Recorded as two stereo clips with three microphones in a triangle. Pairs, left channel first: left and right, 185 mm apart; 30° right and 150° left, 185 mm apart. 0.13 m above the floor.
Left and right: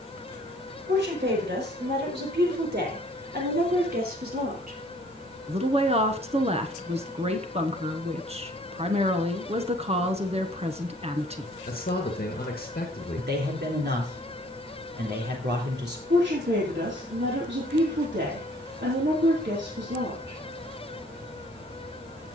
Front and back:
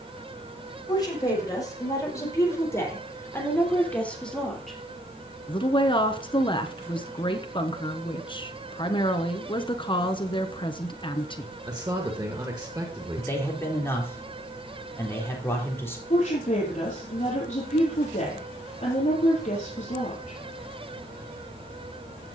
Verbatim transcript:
Fortune favoured us in that it was a beautiful day, and the number of guests was large. A little way off to the left was the great bunker which, primarily, was the cause of their present amity. I saw the thing unexpectedly. They had been enough, and they had brought him to school. Fortune favoured us in that it was a beautiful day, and the number of guests was large.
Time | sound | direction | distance
0.9 | a woman speaking | 100° right | 5 m
5.5 | a woman speaking | 70° right | 1.3 m
11.6 | a man speaking | 90° left | 1.9 m
13.2 | a man speaking | 105° right | 3.5 m
16.1 | a woman speaking | 80° right | 3.5 m